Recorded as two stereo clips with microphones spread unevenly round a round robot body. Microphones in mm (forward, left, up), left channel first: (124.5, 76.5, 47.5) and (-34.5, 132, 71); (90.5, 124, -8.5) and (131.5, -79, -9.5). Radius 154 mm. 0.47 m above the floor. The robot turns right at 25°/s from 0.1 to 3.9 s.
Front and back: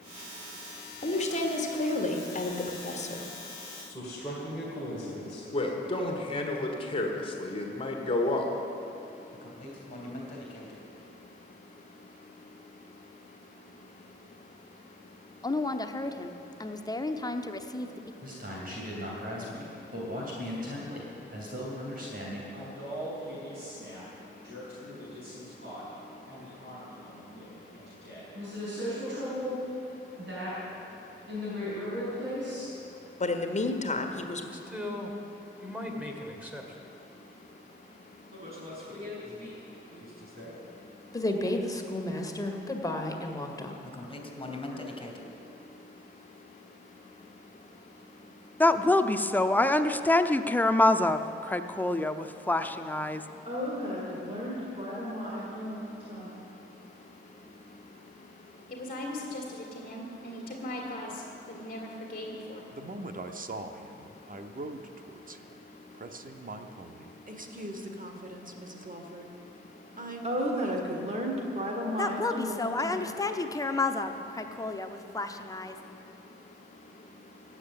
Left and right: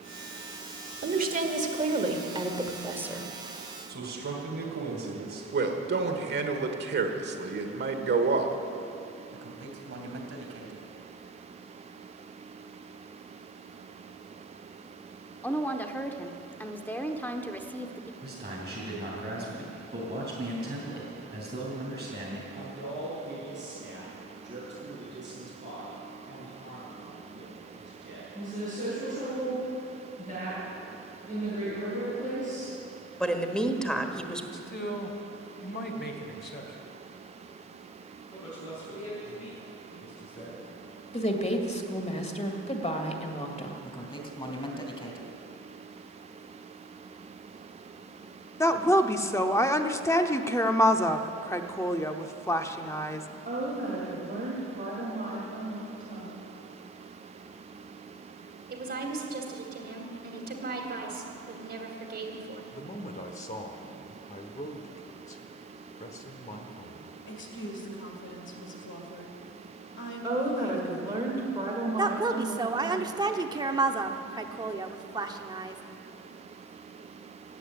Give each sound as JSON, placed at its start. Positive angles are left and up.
{"t": 1.0, "sound": "a woman speaking", "azimuth_deg": -50, "distance_m": 1.8}
{"t": 3.9, "sound": "a man speaking", "azimuth_deg": -100, "distance_m": 1.9}
{"t": 5.5, "sound": "a man speaking", "azimuth_deg": -65, "distance_m": 1.4}
{"t": 9.3, "sound": "a man speaking", "azimuth_deg": -80, "distance_m": 3.0}
{"t": 15.4, "sound": "a woman speaking", "azimuth_deg": 25, "distance_m": 1.0}
{"t": 18.2, "sound": "a man speaking", "azimuth_deg": -150, "distance_m": 3.0}
{"t": 22.5, "sound": "a man speaking", "azimuth_deg": -155, "distance_m": 6.5}
{"t": 28.3, "sound": "a woman speaking", "azimuth_deg": 175, "distance_m": 4.5}
{"t": 33.2, "sound": "a woman speaking", "azimuth_deg": 15, "distance_m": 1.5}
{"t": 34.5, "sound": "a man speaking", "azimuth_deg": 75, "distance_m": 2.5}
{"t": 38.3, "sound": "a woman speaking", "azimuth_deg": 110, "distance_m": 6.0}
{"t": 41.1, "sound": "a woman speaking", "azimuth_deg": 45, "distance_m": 2.0}
{"t": 43.9, "sound": "a man speaking", "azimuth_deg": 35, "distance_m": 3.0}
{"t": 48.6, "sound": "a woman speaking", "azimuth_deg": 35, "distance_m": 0.7}
{"t": 53.5, "sound": "a woman speaking", "azimuth_deg": -140, "distance_m": 1.9}
{"t": 58.7, "sound": "a woman speaking", "azimuth_deg": -60, "distance_m": 2.0}
{"t": 62.7, "sound": "a man speaking", "azimuth_deg": 150, "distance_m": 0.9}
{"t": 67.3, "sound": "a woman speaking", "azimuth_deg": 125, "distance_m": 1.9}
{"t": 70.2, "sound": "a woman speaking", "azimuth_deg": -150, "distance_m": 1.6}
{"t": 72.0, "sound": "a woman speaking", "azimuth_deg": -30, "distance_m": 0.8}